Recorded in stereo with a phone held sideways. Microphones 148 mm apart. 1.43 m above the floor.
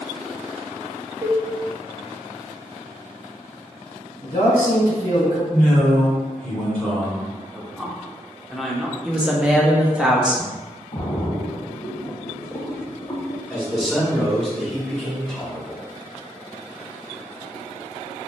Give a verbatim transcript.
The dog seemed to feel... No, he went on. And I am not. He was a man in a thousand. As the sun rose, the heat became tolerable.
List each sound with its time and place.
1.2 s a cowbell: 40° right (ahead or behind), 1.4 m
4.2 s a man speaking: 70° left (ahead or behind), 1.8 m
5.5 s a man speaking: 10° left (ahead or behind), 1.6 m
7.5 s a man speaking: 5° right (ahead or behind), 0.5 m
9.1 s a woman speaking: 5° right (ahead or behind), 0.6 m
10.9 s a splash: 25° left (ahead or behind), 0.5 m
13.5 s a man speaking: centre (ahead or behind), 1.2 m